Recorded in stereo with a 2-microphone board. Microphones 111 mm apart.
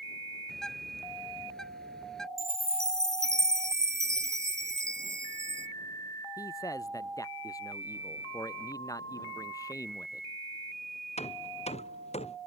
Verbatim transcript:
He says that death is no evil, for it need not even bring shame with it.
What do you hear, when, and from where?
0.5 s a bird: 5° left (ahead or behind)
2.4 s a chime: 30° right (ahead or behind)
6.4 s a man speaking: 30° left (ahead or behind)
11.2 s hammering: 75° left (ahead or behind)